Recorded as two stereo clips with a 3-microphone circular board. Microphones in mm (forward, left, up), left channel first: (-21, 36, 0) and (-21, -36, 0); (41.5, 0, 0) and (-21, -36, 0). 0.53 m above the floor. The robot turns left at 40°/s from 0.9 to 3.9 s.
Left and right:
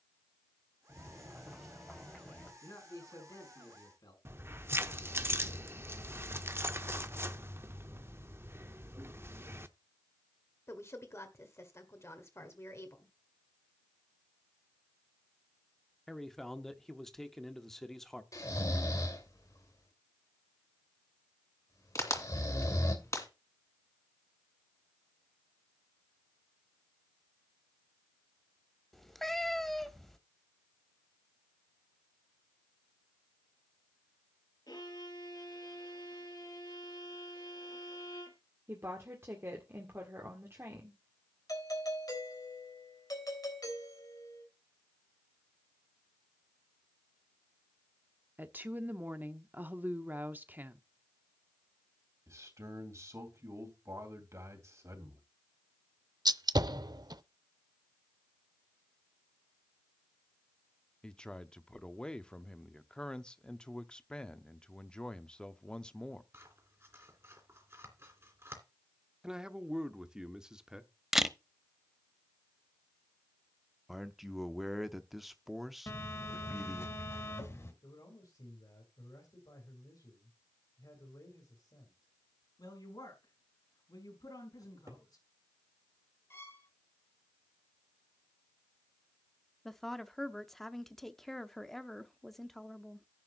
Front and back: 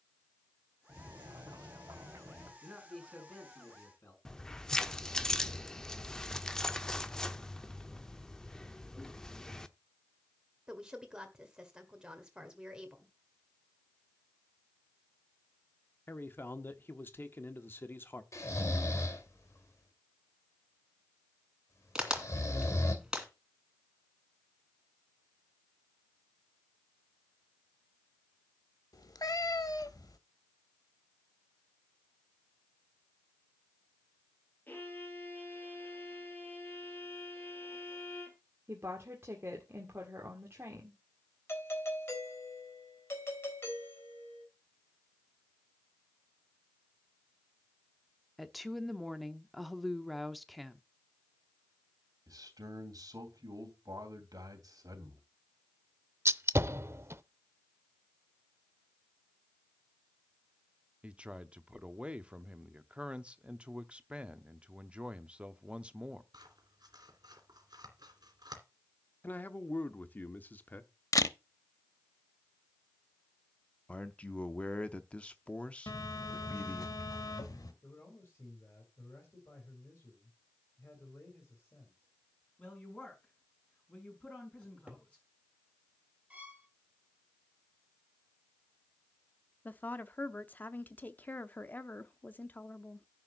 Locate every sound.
0.9 s boiling: 145° right, 4 m; by 2.5 s 150° left, 4 m
2.6 s a man speaking: 140° left, 5.5 m; by 4.2 s 85° left, 5.5 m
4.2 s keys jangling: 50° right, 0.6 m
10.7 s a woman speaking: 135° left, 1.7 m
16.1 s a man speaking: 10° left, 1.0 m
18.3 s snoring: 70° left, 2.5 m
21.9 s a crack: 130° left, 2.5 m
28.9 s a cat meowing: 5° left, 0.8 m
34.7 s a violin: 90° left, 2.5 m
38.7 s a woman speaking: 120° right, 1.6 m
41.5 s a doorbell: 80° left, 3.5 m
48.4 s a woman speaking: 60° right, 0.8 m
52.3 s a man speaking: 130° right, 3 m
56.2 s a gunshot: 100° right, 0.5 m
61.0 s a man speaking: 155° left, 0.7 m
66.3 s scissors: 140° right, 2.5 m
69.2 s a man speaking: 15° right, 0.8 m
71.1 s a camera shutter: 5° right, 0.6 m
73.9 s a man speaking: 10° right, 0.7 m
75.9 s a phone buzzing: 45° left, 1.7 m
77.8 s a man speaking: 80° left, 3 m
82.6 s a woman speaking: 100° left, 5 m
84.6 s a cupboard door: 85° right, 1.8 m
86.3 s a violin: 140° left, 2.5 m
89.7 s a woman speaking: 10° left, 0.6 m